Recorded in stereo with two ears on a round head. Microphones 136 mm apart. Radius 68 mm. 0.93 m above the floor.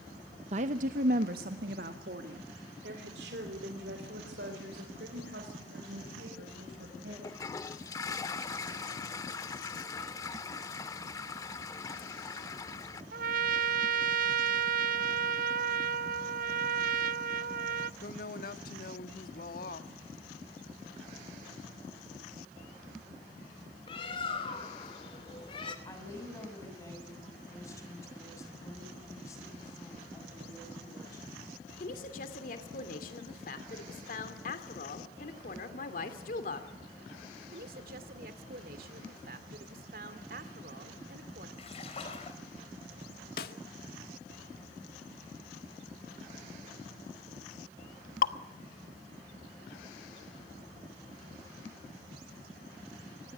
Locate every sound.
0.5 s a woman speaking: 45° right (ahead or behind), 0.8 m; by 7.1 s 85° right, 6.5 m
7.2 s a toilet flushing: 20° left (ahead or behind), 0.8 m
13.1 s a trumpet: 60° right (ahead or behind), 0.6 m
18.0 s a woman speaking: 65° left (ahead or behind), 1.8 m
23.9 s a bird: 35° left (ahead or behind), 2.5 m
25.9 s a woman speaking: 20° left (ahead or behind), 5.5 m
31.8 s a woman speaking: 60° left (ahead or behind), 3 m
37.5 s a woman speaking: 65° right (ahead or behind), 2.5 m
41.6 s a splash: 40° left (ahead or behind), 4 m
43.4 s a snare drum: 65° left (ahead or behind), 1.6 m
48.2 s dripping: 60° left (ahead or behind), 1.0 m